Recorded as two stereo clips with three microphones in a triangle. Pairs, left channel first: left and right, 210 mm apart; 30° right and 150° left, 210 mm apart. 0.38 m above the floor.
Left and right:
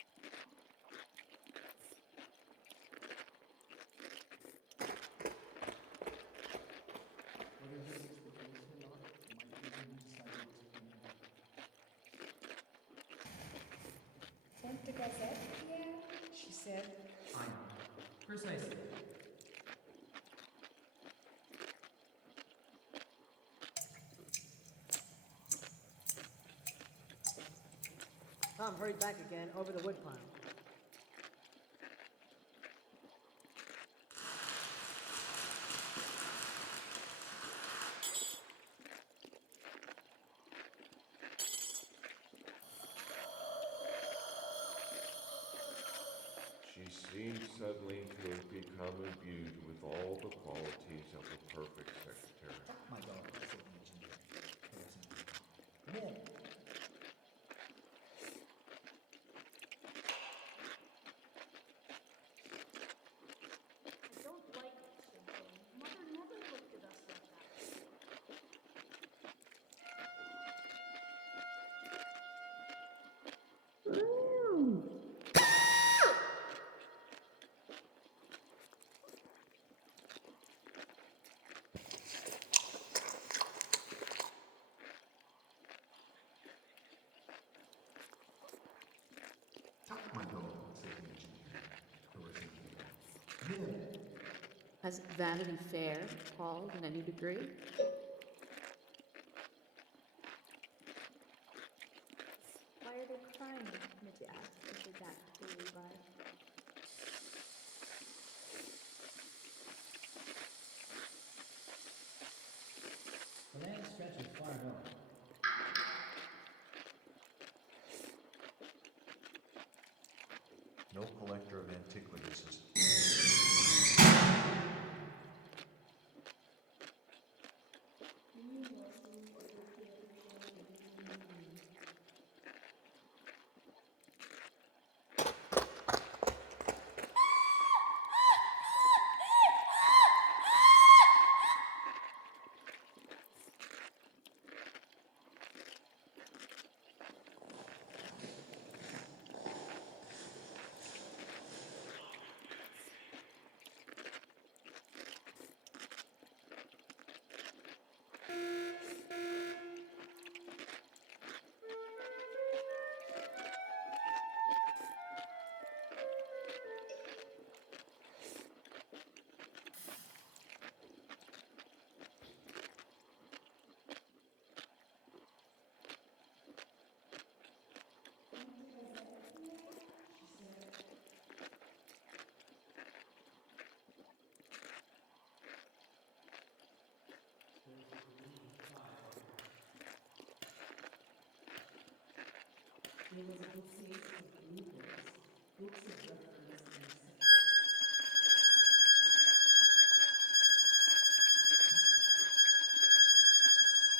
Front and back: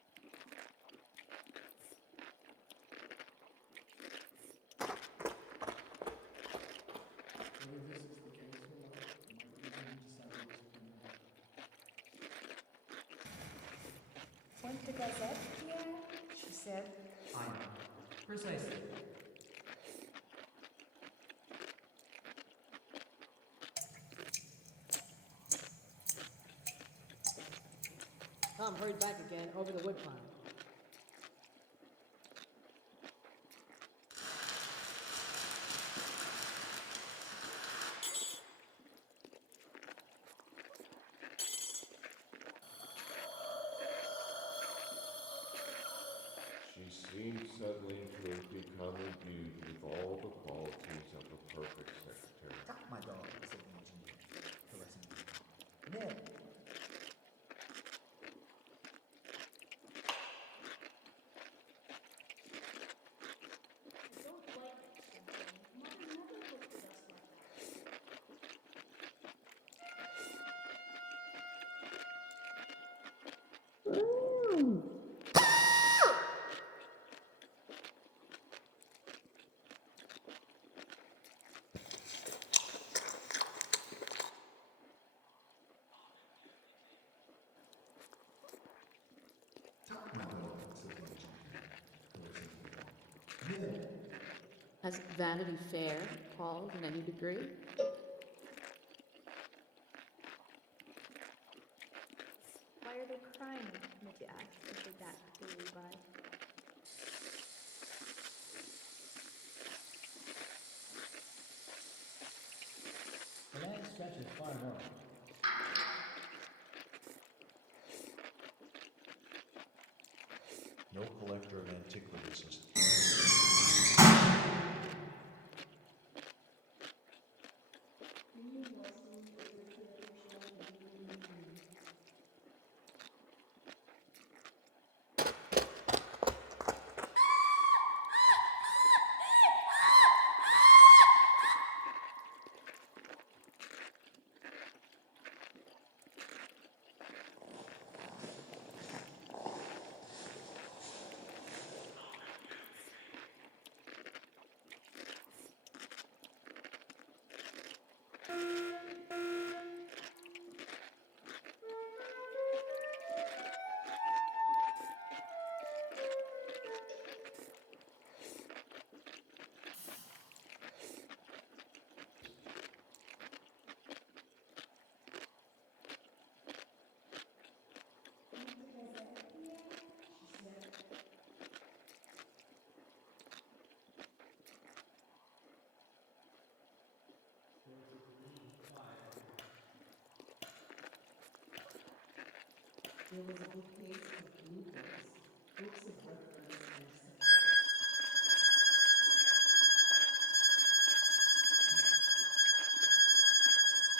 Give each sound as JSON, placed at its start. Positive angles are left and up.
{"t": 4.8, "sound": "running footsteps", "azimuth_deg": -120, "distance_m": 0.8}
{"t": 7.6, "sound": "a man speaking", "azimuth_deg": 15, "distance_m": 2.5}
{"t": 13.2, "sound": "tearing paper", "azimuth_deg": 125, "distance_m": 1.3}
{"t": 14.6, "sound": "a woman speaking", "azimuth_deg": 45, "distance_m": 1.9}
{"t": 17.3, "sound": "a man speaking", "azimuth_deg": 110, "distance_m": 3.0}
{"t": 23.8, "sound": "dripping", "azimuth_deg": 115, "distance_m": 0.6}
{"t": 28.6, "sound": "a man speaking", "azimuth_deg": 155, "distance_m": 0.9}
{"t": 34.1, "sound": "crumpling", "azimuth_deg": 170, "distance_m": 2.5}
{"t": 38.0, "sound": "cutlery clinking", "azimuth_deg": -55, "distance_m": 0.5}
{"t": 42.6, "sound": "a hiss", "azimuth_deg": 30, "distance_m": 1.2}
{"t": 46.6, "sound": "a man speaking", "azimuth_deg": -5, "distance_m": 1.2}
{"t": 52.7, "sound": "a man speaking", "azimuth_deg": -135, "distance_m": 2.0}
{"t": 60.1, "sound": "a clap", "azimuth_deg": -120, "distance_m": 2.5}
{"t": 64.1, "sound": "a woman speaking", "azimuth_deg": -5, "distance_m": 1.6}
{"t": 69.8, "sound": "a trumpet", "azimuth_deg": -125, "distance_m": 5.0}
{"t": 73.8, "sound": "a cat meowing", "azimuth_deg": -95, "distance_m": 0.7}
{"t": 75.3, "sound": "a drill", "azimuth_deg": 85, "distance_m": 0.9}
{"t": 81.8, "sound": "chewing", "azimuth_deg": -50, "distance_m": 0.6}
{"t": 85.9, "sound": "whispering", "azimuth_deg": -95, "distance_m": 2.5}
{"t": 89.9, "sound": "a man speaking", "azimuth_deg": -5, "distance_m": 4.5}
{"t": 94.8, "sound": "a woman speaking", "azimuth_deg": -50, "distance_m": 0.8}
{"t": 97.8, "sound": "a cowbell", "azimuth_deg": 55, "distance_m": 0.7}
{"t": 102.8, "sound": "a woman speaking", "azimuth_deg": 40, "distance_m": 0.9}
{"t": 106.8, "sound": "frying", "azimuth_deg": 175, "distance_m": 3.5}
{"t": 113.5, "sound": "a man speaking", "azimuth_deg": -90, "distance_m": 1.8}
{"t": 115.4, "sound": "a clap", "azimuth_deg": 90, "distance_m": 3.5}
{"t": 120.9, "sound": "a man speaking", "azimuth_deg": -160, "distance_m": 1.6}
{"t": 122.8, "sound": "a door slam", "azimuth_deg": -135, "distance_m": 2.5}
{"t": 128.3, "sound": "a woman speaking", "azimuth_deg": -60, "distance_m": 3.5}
{"t": 135.2, "sound": "running footsteps", "azimuth_deg": 125, "distance_m": 0.6}
{"t": 137.2, "sound": "a scream", "azimuth_deg": -35, "distance_m": 2.0}
{"t": 147.1, "sound": "footsteps", "azimuth_deg": -165, "distance_m": 2.5}
{"t": 152.0, "sound": "whispering", "azimuth_deg": 140, "distance_m": 5.0}
{"t": 158.3, "sound": "an alarm", "azimuth_deg": 75, "distance_m": 1.4}
{"t": 161.6, "sound": "a flute", "azimuth_deg": -100, "distance_m": 3.0}
{"t": 166.9, "sound": "a cowbell", "azimuth_deg": 140, "distance_m": 2.5}
{"t": 169.7, "sound": "a hiss", "azimuth_deg": 95, "distance_m": 3.0}
{"t": 172.2, "sound": "whispering", "azimuth_deg": 135, "distance_m": 2.0}
{"t": 178.4, "sound": "a woman speaking", "azimuth_deg": -165, "distance_m": 5.0}
{"t": 187.7, "sound": "a man speaking", "azimuth_deg": 150, "distance_m": 7.5}
{"t": 189.4, "sound": "a clunk", "azimuth_deg": -90, "distance_m": 1.6}
{"t": 193.1, "sound": "a woman speaking", "azimuth_deg": -105, "distance_m": 8.0}
{"t": 197.2, "sound": "a violin", "azimuth_deg": 45, "distance_m": 1.2}